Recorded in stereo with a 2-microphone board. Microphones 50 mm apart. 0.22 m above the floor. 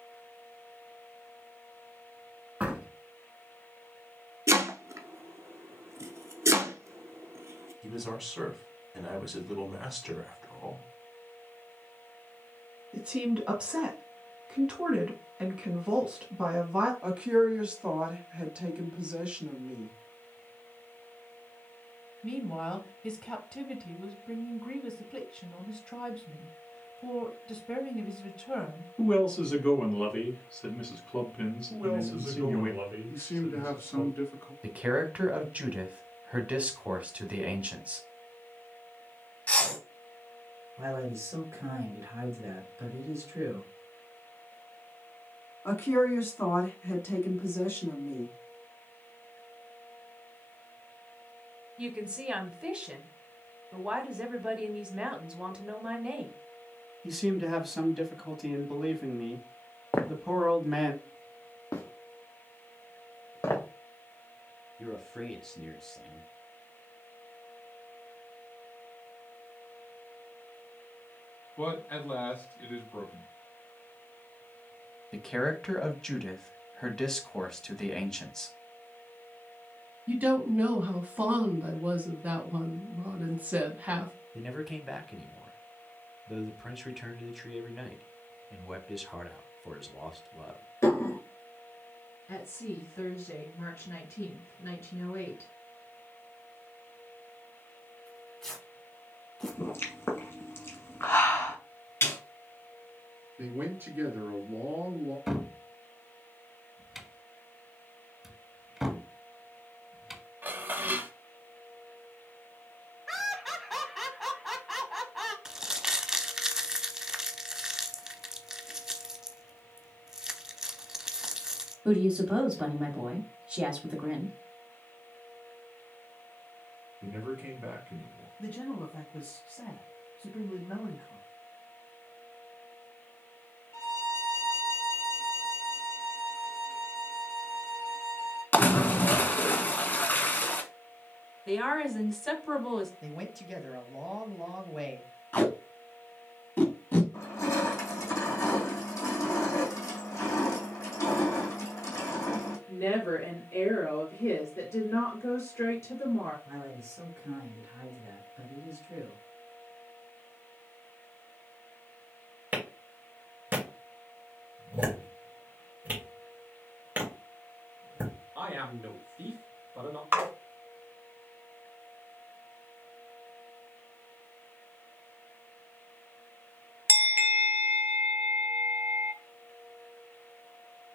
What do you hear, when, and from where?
2.6 s a door slam: 25° right (ahead or behind), 1.6 m
4.5 s chopping: 75° right (ahead or behind), 0.9 m
7.8 s a man speaking: centre (ahead or behind), 2 m
12.9 s a woman speaking: 20° right (ahead or behind), 1.8 m
17.0 s a woman speaking: 20° right (ahead or behind), 1.1 m
22.2 s a woman speaking: 20° left (ahead or behind), 1.3 m
29.0 s a man speaking: 25° left (ahead or behind), 1.7 m
31.7 s a man speaking: 50° right (ahead or behind), 3 m
33.1 s a man speaking: 50° left (ahead or behind), 1.9 m
34.6 s a man speaking: 30° right (ahead or behind), 1.2 m
39.5 s a whoosh: 30° left (ahead or behind), 1.0 m
40.8 s a man speaking: 65° right (ahead or behind), 2.5 m
45.6 s a woman speaking: 55° left (ahead or behind), 1.6 m
51.8 s a woman speaking: 20° right (ahead or behind), 1.1 m
57.0 s a man speaking: centre (ahead or behind), 1.7 m
59.9 s footsteps: 55° left (ahead or behind), 0.8 m; by 63.6 s 70° left (ahead or behind), 2.5 m
64.8 s a man speaking: 10° left (ahead or behind), 1.0 m
71.6 s a man speaking: 40° left (ahead or behind), 1.6 m
75.1 s a man speaking: 10° left (ahead or behind), 1.1 m
80.1 s a woman speaking: 30° right (ahead or behind), 1.7 m
84.3 s a man speaking: centre (ahead or behind), 1.0 m
90.8 s dishes clattering: 65° left (ahead or behind), 2 m
92.3 s a woman speaking: 65° left (ahead or behind), 3.5 m
98.1 s tearing paper: 10° left (ahead or behind), 1.8 m
99.4 s a pop: 55° left (ahead or behind), 1.4 m
102.0 s a snare drum: 60° left (ahead or behind), 3 m
103.4 s a man speaking: 40° right (ahead or behind), 2.5 m
105.3 s a cupboard door: 5° right (ahead or behind), 0.8 m
110.4 s dishes clattering: 40° right (ahead or behind), 1.1 m
113.1 s laughter: centre (ahead or behind), 1.1 m
115.5 s crumpling: 10° right (ahead or behind), 0.7 m
121.8 s a woman speaking: 20° right (ahead or behind), 1.3 m
127.0 s a man speaking: 35° right (ahead or behind), 1.7 m
128.4 s a man speaking: 35° left (ahead or behind), 1.3 m
133.7 s a violin: 60° left (ahead or behind), 1.1 m
138.5 s a splash: 40° left (ahead or behind), 0.7 m
141.5 s a woman speaking: 5° left (ahead or behind), 1.1 m
143.0 s a man speaking: centre (ahead or behind), 1.2 m
145.3 s tape being pulled: 40° left (ahead or behind), 1.6 m
147.1 s crushing: 85° left, 3 m
152.7 s a woman speaking: 65° left (ahead or behind), 3 m
156.4 s a man speaking: 60° right (ahead or behind), 2.5 m
162.5 s a clap: 35° right (ahead or behind), 2.5 m
168.3 s a man speaking: 40° right (ahead or behind), 2.5 m
170.1 s a splash: 45° right (ahead or behind), 2 m
176.9 s a bell: 50° right (ahead or behind), 0.6 m